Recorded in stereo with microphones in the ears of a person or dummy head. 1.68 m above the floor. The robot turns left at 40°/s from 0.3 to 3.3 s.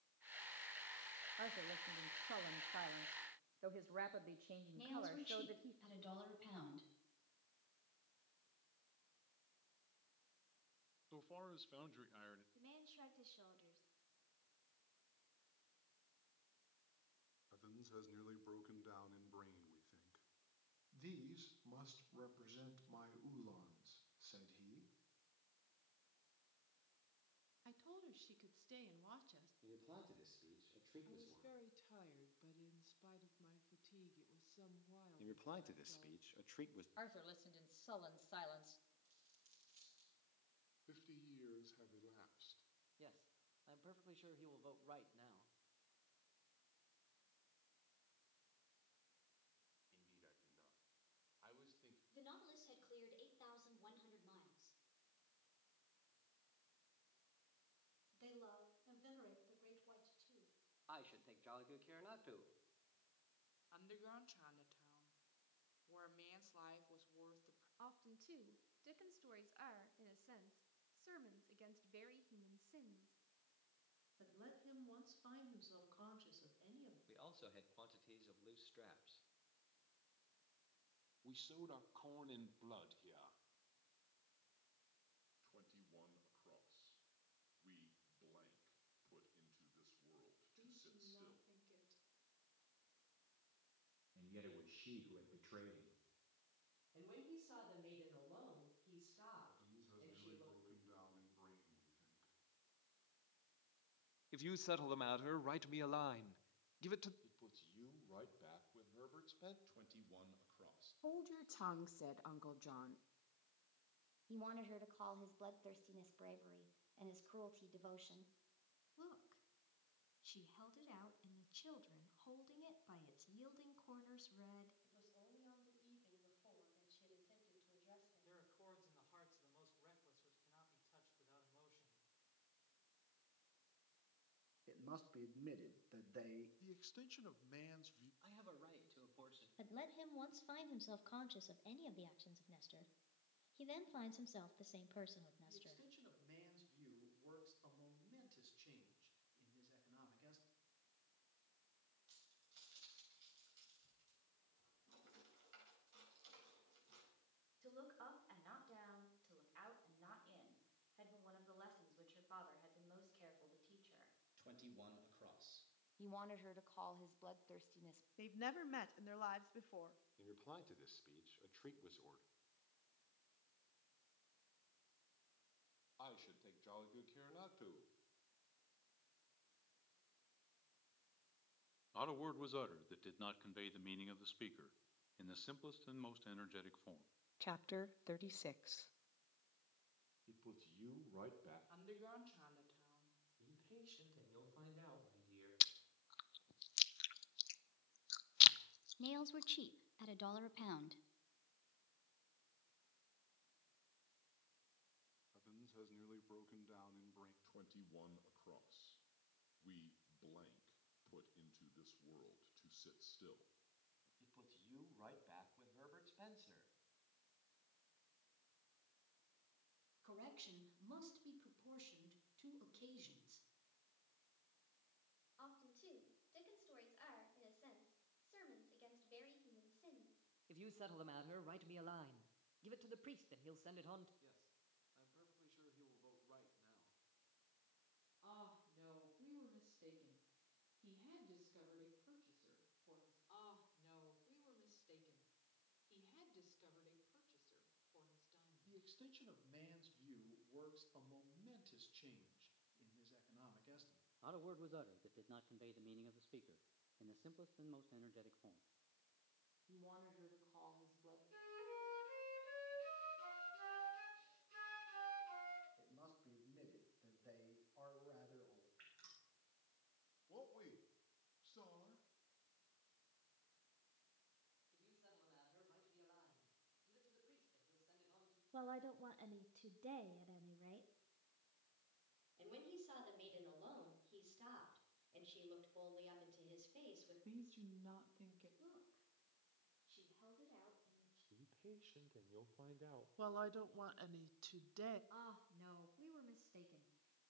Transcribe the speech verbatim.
Arthur listened in sullen silence, though his rapidly changing Nails color were showed cheap that he... at a dollar a pound. So far as foundry iron... The man shrugged his shoulders. Athens has nearly broken down in brain, we think. These must represent my Ulans, said he. I told her she could stay and watch us. He applied to this speech, a treatless one. I was very tired, but in spite of my fatigue, it was some while. He replied to this speech, a treat was... Arthur listened in sullen silence. Fifty years have elapsed. Yes, I'm perfectly sure he will vote right now. Indeed, I did not. I was thinking... The Nautilus had cleared eight thousand one hundred miles. They love and venerate the great white too. I should take jolly good care not to. Underground Chinatown, where a man's life was worth the... Often, too, Dickens' stories are, in a sense, sermons against very human sins. But let him once find himself conscious of any of them. We also had quantities of loose straps. We sowed our corn in blood here. Twenty-one across. We blank put into this world to Please sit do still. Not think it. And yet it was she who had betrayed him. And when he saw the maiden alone, he stopped. Things have and she looked broken down in brain, we think. If you settle the matter, write me a line. Give it to... It puts you right back with Herbert spent twenty-one across. Hold your tongue, said Uncle John. He wanted her to call his bloodthirstiness bravery and his cruelty devotion. Look. She held it out, and the children, holding it by its yielding corners, read... It was only on the evening before that she had intended to address him. There are chords in the hearts of the most reckless which cannot be touched without emotion. It must be admitted that they... The extension of man's view... I have a right to abortion. But let him once find himself conscious of any of the actions of Nestor. He then finds himself the same person with Nestor. The extension of man's view works a momentous change in his economic estimate. To look up and not down, to look out and not in, had been one of the lessons which her father had been most careful to teach her. Twenty-one across. He wanted her to call his bloodthirstiness. They've never met in their lives before. In reply to this speech, a treat was ordered. I should take jolly good care not to. Not a word was uttered that did not convey the meaning of the speaker in the simplest and most energetic form. Chapter thirty-six. It puts you right back. Underground Chinatown. Be patient and you'll find out, my dear. Nails were cheap, at a dollar a pound. Athens has nearly broken down in brain. Twenty-one across. We blank put into this world to sit still. It puts you right back with Herbert Spencer. Correction must be proportioned to occasions. Often, too, Dickens' stories are, in a sense, sermons against very human sins. If you settle the matter, write me a line. Give it to the priest and he'll send it on to... Yes, I'm perfectly sure he will vote right now. Ah, no, we were mistaken. He had discovered a purchaser for his... Ah, no, we were mistaken. He had discovered a purchaser for his diamond. The extension of man's view works a momentous change in his economic estimate. Not a word was uttered that did not convey the meaning of the speaker in the simplest and most energetic form. He wanted her to call his blood... It must be admitted that they are rather old. Won't we, Czar? If you settle the matter, write me a line. Give it to the priest and he'll send it on to... Well, I don't want any today, at any rate. And when he saw the maiden alone, he stopped, and she looked boldly up into his face with... Please do not think it... Look. She held it out and... Be patient and you'll find out. Well, I don't want any today. Ah, no, we were mistaken.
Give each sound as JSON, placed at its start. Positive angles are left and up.
{"t": 1.4, "sound": "a woman speaking", "azimuth_deg": -50, "distance_m": 0.8}
{"t": 4.8, "sound": "a woman speaking", "side_deg": 0, "distance_m": 9.5}
{"t": 11.1, "sound": "a man speaking", "side_deg": 0, "distance_m": 0.7}
{"t": 12.6, "sound": "a woman speaking", "side_deg": -75, "distance_m": 2.5}
{"t": 17.5, "sound": "a man speaking", "side_deg": 75, "distance_m": 1.1}
{"t": 20.9, "sound": "a man speaking", "side_deg": -60, "distance_m": 2.5}
{"t": 27.6, "sound": "a woman speaking", "side_deg": -65, "distance_m": 1.9}
{"t": 29.6, "sound": "a man speaking", "side_deg": -20, "distance_m": 4.5}
{"t": 31.1, "sound": "a woman speaking", "side_deg": 40, "distance_m": 1.1}
{"t": 35.2, "sound": "a man speaking", "side_deg": 50, "distance_m": 0.8}
{"t": 37.0, "sound": "a woman speaking", "side_deg": 25, "distance_m": 2.0}
{"t": 39.0, "sound": "a dropped coin", "side_deg": -35, "distance_m": 1.9}
{"t": 40.9, "sound": "a man speaking", "side_deg": 55, "distance_m": 2.0}
{"t": 43.0, "sound": "a man speaking", "side_deg": -35, "distance_m": 1.1}
{"t": 49.9, "sound": "a man speaking", "side_deg": -20, "distance_m": 2.5}
{"t": 52.1, "sound": "a woman speaking", "side_deg": 20, "distance_m": 5.5}
{"t": 58.1, "sound": "a woman speaking", "side_deg": -80, "distance_m": 5.5}
{"t": 60.9, "sound": "a man speaking", "side_deg": -5, "distance_m": 1.5}
{"t": 63.7, "sound": "a woman speaking", "side_deg": 75, "distance_m": 1.4}
{"t": 67.8, "sound": "a woman speaking", "side_deg": -50, "distance_m": 1.4}
{"t": 74.2, "sound": "a woman speaking", "side_deg": -80, "distance_m": 4.5}
{"t": 77.1, "sound": "a man speaking", "side_deg": 5, "distance_m": 1.6}
{"t": 81.2, "sound": "a man speaking", "side_deg": -30, "distance_m": 1.1}
{"t": 85.4, "sound": "a man speaking", "side_deg": -50, "distance_m": 2.5}
{"t": 90.6, "sound": "a woman speaking", "side_deg": -60, "distance_m": 7.0}
{"t": 94.2, "sound": "a man speaking", "side_deg": -55, "distance_m": 2.0}
{"t": 96.9, "sound": "a woman speaking", "side_deg": -75, "distance_m": 5.5}
{"t": 99.5, "sound": "a man speaking", "side_deg": -75, "distance_m": 6.0}
{"t": 104.3, "sound": "a man speaking", "side_deg": 55, "distance_m": 0.6}
{"t": 107.2, "sound": "a man speaking", "side_deg": 25, "distance_m": 1.9}
{"t": 109.7, "sound": "a man speaking", "side_deg": -55, "distance_m": 2.0}
{"t": 111.0, "sound": "a woman speaking", "side_deg": 70, "distance_m": 0.7}
{"t": 114.3, "sound": "a woman speaking", "side_deg": -35, "distance_m": 1.6}
{"t": 119.0, "sound": "a woman speaking", "side_deg": 75, "distance_m": 1.9}
{"t": 124.8, "sound": "a woman speaking", "side_deg": 35, "distance_m": 9.5}
{"t": 128.2, "sound": "a man speaking", "side_deg": 15, "distance_m": 5.5}
{"t": 134.7, "sound": "a man speaking", "side_deg": -50, "distance_m": 1.5}
{"t": 136.6, "sound": "a man speaking", "side_deg": 75, "distance_m": 0.8}
{"t": 138.2, "sound": "a man speaking", "side_deg": -30, "distance_m": 2.0}
{"t": 139.6, "sound": "a woman speaking", "side_deg": 30, "distance_m": 1.8}
{"t": 145.4, "sound": "a man speaking", "side_deg": -70, "distance_m": 4.5}
{"t": 152.1, "sound": "keys jangling", "side_deg": -70, "distance_m": 5.5}
{"t": 157.6, "sound": "a woman speaking", "side_deg": -55, "distance_m": 5.5}
{"t": 164.4, "sound": "a man speaking", "side_deg": -45, "distance_m": 4.0}
{"t": 166.0, "sound": "a woman speaking", "side_deg": 10, "distance_m": 1.3}
{"t": 168.2, "sound": "a woman speaking", "side_deg": 45, "distance_m": 0.9}
{"t": 170.2, "sound": "a man speaking", "side_deg": 10, "distance_m": 1.3}
{"t": 176.0, "sound": "a man speaking", "side_deg": 20, "distance_m": 2.0}
{"t": 181.9, "sound": "a man speaking", "side_deg": 10, "distance_m": 0.7}
{"t": 187.4, "sound": "a woman speaking", "side_deg": 15, "distance_m": 0.5}
{"t": 190.3, "sound": "a man speaking", "side_deg": -40, "distance_m": 1.4}
{"t": 191.7, "sound": "a woman speaking", "side_deg": -25, "distance_m": 2.5}
{"t": 193.4, "sound": "a man speaking", "side_deg": -90, "distance_m": 5.0}
{"t": 195.6, "sound": "chewing", "side_deg": 60, "distance_m": 0.6}
{"t": 199.0, "sound": "a woman speaking", "side_deg": 50, "distance_m": 0.8}
{"t": 205.3, "sound": "a man speaking", "side_deg": 10, "distance_m": 1.3}
{"t": 207.4, "sound": "a man speaking", "side_deg": 65, "distance_m": 1.0}
{"t": 214.2, "sound": "a man speaking", "side_deg": -10, "distance_m": 2.5}
{"t": 220.0, "sound": "a man speaking", "side_deg": -65, "distance_m": 4.0}
{"t": 225.4, "sound": "a woman speaking", "side_deg": 10, "distance_m": 7.0}
{"t": 230.5, "sound": "a man speaking", "side_deg": -35, "distance_m": 0.8}
{"t": 234.2, "sound": "a man speaking", "side_deg": -85, "distance_m": 3.0}
{"t": 238.2, "sound": "a woman speaking", "side_deg": -65, "distance_m": 4.0}
{"t": 243.3, "sound": "a woman speaking", "side_deg": 35, "distance_m": 6.0}
{"t": 248.7, "sound": "a man speaking", "side_deg": -30, "distance_m": 2.5}
{"t": 254.2, "sound": "a man speaking", "side_deg": -35, "distance_m": 0.5}
{"t": 259.7, "sound": "a woman speaking", "side_deg": -65, "distance_m": 3.0}
{"t": 261.3, "sound": "a flute", "side_deg": -50, "distance_m": 5.5}
{"t": 265.8, "sound": "a man speaking", "side_deg": -15, "distance_m": 7.5}
{"t": 268.8, "sound": "dripping", "side_deg": -65, "distance_m": 7.5}
{"t": 270.3, "sound": "a man speaking", "side_deg": 25, "distance_m": 3.5}
{"t": 274.7, "sound": "a man speaking", "side_deg": -85, "distance_m": 9.0}
{"t": 278.5, "sound": "a woman speaking", "side_deg": -40, "distance_m": 0.8}
{"t": 282.4, "sound": "a woman speaking", "side_deg": -35, "distance_m": 6.5}
{"t": 287.2, "sound": "a woman speaking", "side_deg": -35, "distance_m": 2.0}
{"t": 288.6, "sound": "a woman speaking", "side_deg": -80, "distance_m": 4.0}
{"t": 291.3, "sound": "a man speaking", "side_deg": -35, "distance_m": 0.5}
{"t": 293.2, "sound": "a woman speaking", "side_deg": -75, "distance_m": 0.8}
{"t": 295.1, "sound": "a woman speaking", "side_deg": -50, "distance_m": 1.5}